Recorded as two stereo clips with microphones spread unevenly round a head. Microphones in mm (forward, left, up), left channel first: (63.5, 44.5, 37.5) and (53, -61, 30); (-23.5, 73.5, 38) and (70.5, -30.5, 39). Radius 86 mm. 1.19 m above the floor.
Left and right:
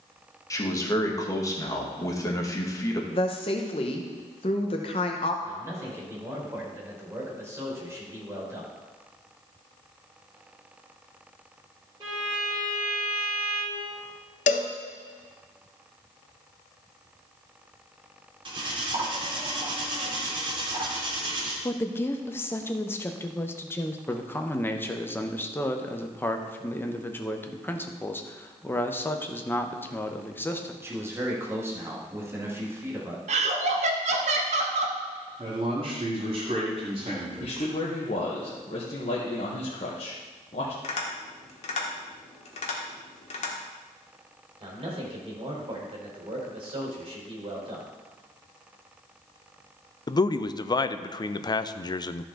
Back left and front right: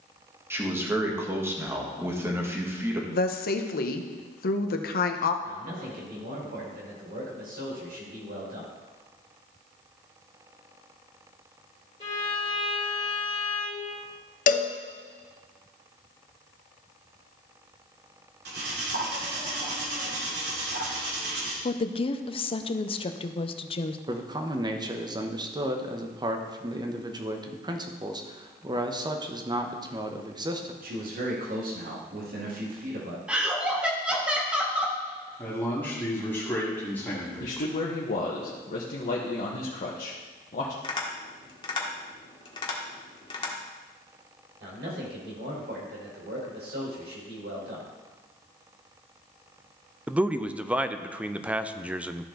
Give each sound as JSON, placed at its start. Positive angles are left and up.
{"t": 0.5, "sound": "a man speaking", "azimuth_deg": 25, "distance_m": 1.9}
{"t": 3.1, "sound": "a woman speaking", "azimuth_deg": 130, "distance_m": 0.8}
{"t": 5.4, "sound": "a man speaking", "azimuth_deg": -30, "distance_m": 4.0}
{"t": 12.0, "sound": "a violin", "azimuth_deg": -165, "distance_m": 2.5}
{"t": 14.5, "sound": "a cowbell", "azimuth_deg": 100, "distance_m": 0.8}
{"t": 18.4, "sound": "cutlery clinking", "azimuth_deg": -55, "distance_m": 2.0}
{"t": 21.6, "sound": "a woman speaking", "azimuth_deg": 150, "distance_m": 0.6}
{"t": 24.1, "sound": "a man speaking", "azimuth_deg": 15, "distance_m": 1.1}
{"t": 30.8, "sound": "a man speaking", "azimuth_deg": -30, "distance_m": 1.7}
{"t": 33.3, "sound": "laughter", "azimuth_deg": -130, "distance_m": 1.1}
{"t": 35.4, "sound": "a man speaking", "azimuth_deg": -150, "distance_m": 2.0}
{"t": 37.4, "sound": "a man speaking", "azimuth_deg": 115, "distance_m": 1.5}
{"t": 40.8, "sound": "tapping", "azimuth_deg": 75, "distance_m": 1.6}
{"t": 44.6, "sound": "a man speaking", "azimuth_deg": -60, "distance_m": 4.0}
{"t": 50.1, "sound": "a man speaking", "azimuth_deg": 35, "distance_m": 0.5}